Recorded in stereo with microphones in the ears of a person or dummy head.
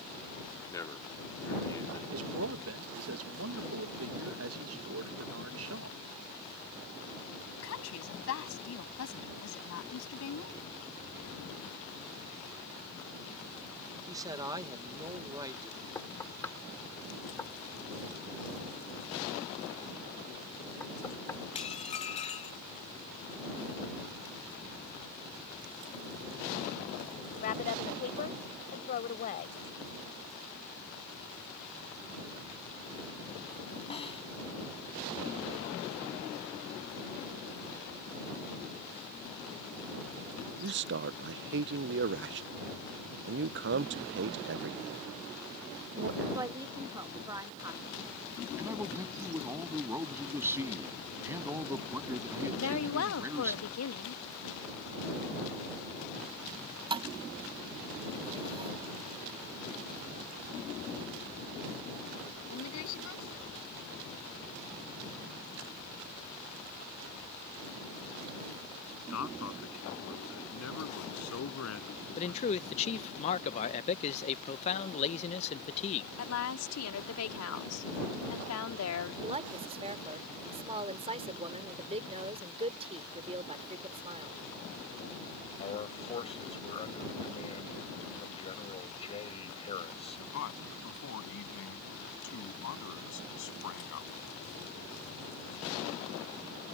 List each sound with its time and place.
0.7 s a man speaking: 20° left (ahead or behind)
2.1 s a man speaking: 70° right (ahead or behind)
7.6 s a woman speaking: 75° left (ahead or behind)
14.1 s a man speaking: 20° right (ahead or behind)
15.9 s knocking: 10° left (ahead or behind)
21.6 s dishes clattering: 35° left (ahead or behind)
27.4 s a woman speaking: 45° left (ahead or behind)
33.9 s a snare drum: 30° left (ahead or behind)
40.6 s a man speaking: 55° right (ahead or behind)
46.3 s a woman speaking: 15° right (ahead or behind)
48.6 s a man speaking: 10° right (ahead or behind)
52.5 s a woman speaking: 75° left (ahead or behind)
56.9 s a thud: 20° right (ahead or behind)
62.5 s a woman speaking: 80° left
69.1 s a man speaking: 85° left
72.2 s a man speaking: 35° left (ahead or behind)
76.2 s a woman speaking: 85° left
79.2 s a woman speaking: 30° right (ahead or behind)
85.6 s a man speaking: 30° left (ahead or behind)
90.3 s a man speaking: 65° left (ahead or behind)